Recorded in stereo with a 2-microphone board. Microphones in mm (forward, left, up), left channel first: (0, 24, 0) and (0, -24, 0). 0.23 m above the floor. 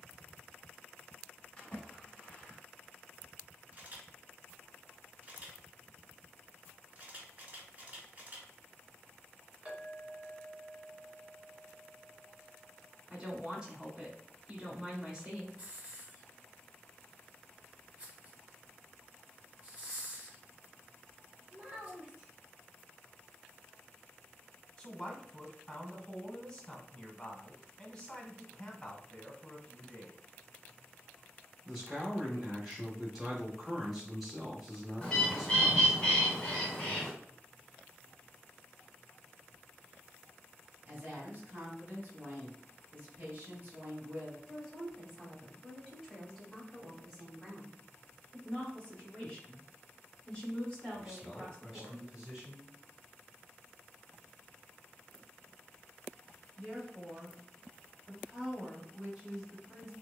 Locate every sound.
1.6 s a splash: 15° left (ahead or behind), 1.7 m
3.7 s a camera shutter: 30° right (ahead or behind), 1.1 m
9.7 s a clink: 25° right (ahead or behind), 1.3 m
13.1 s a woman speaking: 15° right (ahead or behind), 1.8 m
15.6 s a hiss: 25° right (ahead or behind), 0.9 m
21.5 s a child speaking: 20° right (ahead or behind), 0.9 m
24.8 s a man speaking: 20° left (ahead or behind), 1.1 m
31.6 s a man speaking: centre (ahead or behind), 1.6 m
35.0 s a bird: 15° left (ahead or behind), 1.1 m
40.9 s a woman speaking: 20° right (ahead or behind), 1.4 m
44.5 s a woman speaking: 5° left (ahead or behind), 0.9 m
48.3 s a woman speaking: 25° left (ahead or behind), 1.4 m
50.9 s a man speaking: 5° right (ahead or behind), 1.9 m
56.6 s a woman speaking: 10° right (ahead or behind), 1.4 m